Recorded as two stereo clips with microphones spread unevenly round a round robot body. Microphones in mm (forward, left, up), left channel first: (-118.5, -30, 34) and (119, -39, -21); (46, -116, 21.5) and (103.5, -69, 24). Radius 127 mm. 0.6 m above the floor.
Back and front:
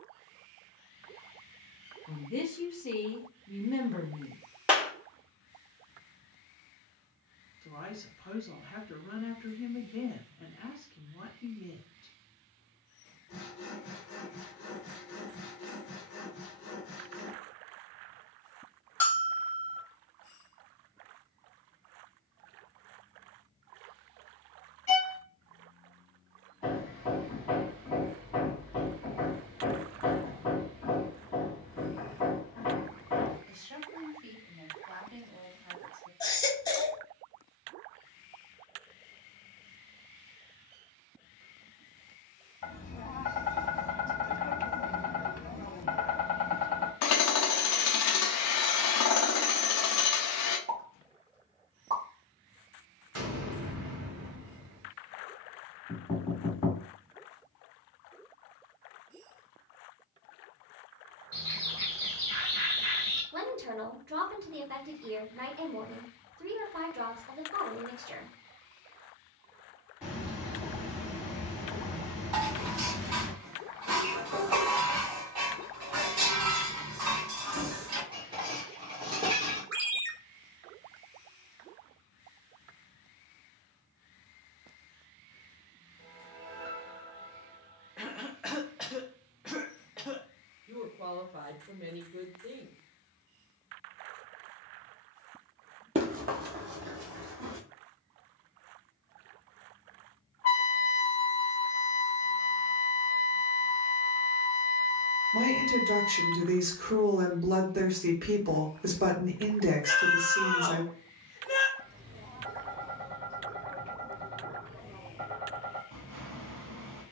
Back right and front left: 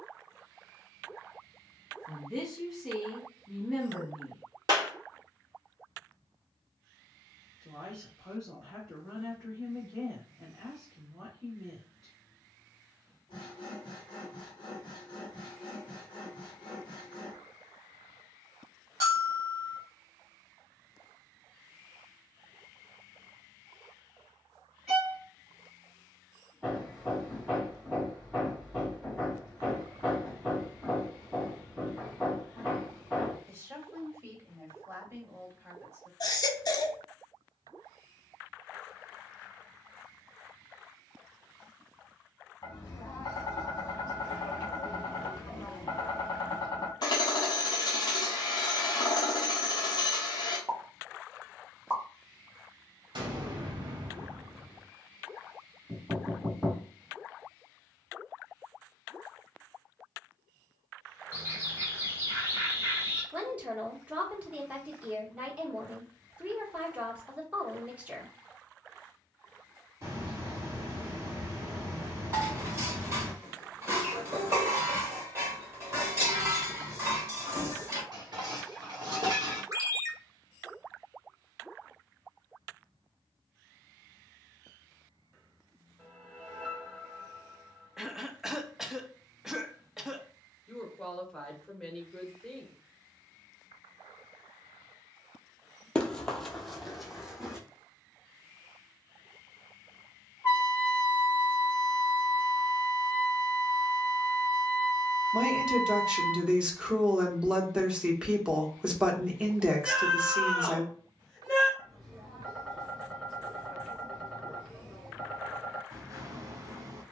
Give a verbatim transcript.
When this you see, remember me. So I suppose I'll have to run after him again and ask him what he meant. When internal, drop into the affected ear night and morning three or five drops of the following mixture. You are qualified for many good things. My introduction to these cruel and bloodthirsty people was but an index to the scenes I...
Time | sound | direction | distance
2.1 | a woman speaking | 125° left | 0.8 m
4.7 | a clap | 75° left | 0.9 m
7.6 | a woman speaking | 130° left | 1.4 m
13.3 | sawing | 160° left | 0.9 m
19.0 | a bell | 100° left | 0.5 m
24.9 | a violin | 125° left | 0.7 m
26.6 | hammering | 115° left | 1.2 m
33.5 | a woman speaking | 10° right | 1.9 m
36.2 | a baby crying | 105° right | 0.6 m
42.6 | tapping | 160° right | 0.6 m
47.0 | hammering | 160° right | 0.6 m
50.7 | a pop | 20° right | 1.2 m
53.1 | an explosion | 35° left | 0.9 m
55.9 | knocking | 105° left | 1.5 m
61.3 | a bird | 10° right | 1.7 m
63.3 | a woman speaking | 35° right | 1.6 m
70.0 | a hiss | 65° left | 1.4 m
72.3 | dishes clattering | 15° right | 1.7 m
78.1 | dishes clattering | 60° left | 0.8 m
79.7 | a ringtone | 10° right | 0.8 m
86.0 | a whoosh | 40° right | 1.8 m
88.0 | a cough | 40° right | 0.5 m
90.7 | a woman speaking | 55° right | 1.8 m
96.0 | running footsteps | 70° right | 0.8 m
100.4 | a trumpet | 165° left | 1.2 m
105.3 | a woman speaking | 40° right | 1.2 m
109.8 | a scream | 135° left | 0.9 m
111.8 | tapping | 55° right | 2.0 m
115.9 | an explosion | 15° left | 0.7 m